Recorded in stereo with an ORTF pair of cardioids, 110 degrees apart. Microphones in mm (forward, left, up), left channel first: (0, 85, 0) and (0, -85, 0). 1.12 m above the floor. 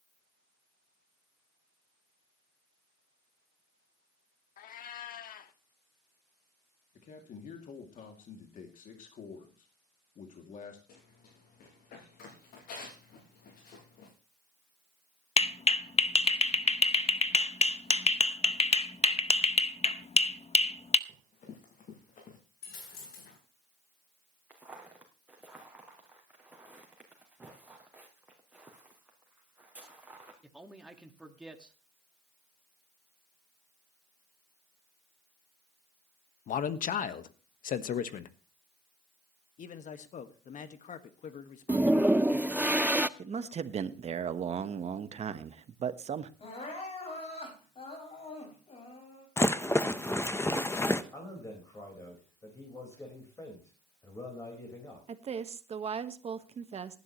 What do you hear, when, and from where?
4.6 s a cat meowing: 60° left, 1.3 m
7.0 s a man speaking: 50° left, 2.5 m
10.9 s running footsteps: 60° left, 7.5 m
15.4 s a clap: 40° left, 0.7 m
21.1 s running footsteps: 50° left, 7 m
22.6 s a dropped coin: 60° left, 8.5 m
24.5 s footsteps: 10° right, 4.5 m
30.4 s a man speaking: 5° right, 1.8 m
36.5 s a man speaking: 55° left, 1.4 m
39.6 s a man speaking: 50° left, 1.6 m
41.7 s a toilet flushing: 10° right, 0.5 m
43.2 s a man speaking: 40° right, 1.2 m
46.4 s crying: 35° left, 6 m
49.4 s a rattle: 15° left, 0.9 m
51.1 s a man speaking: 20° left, 5 m
55.1 s a woman speaking: 40° right, 1.3 m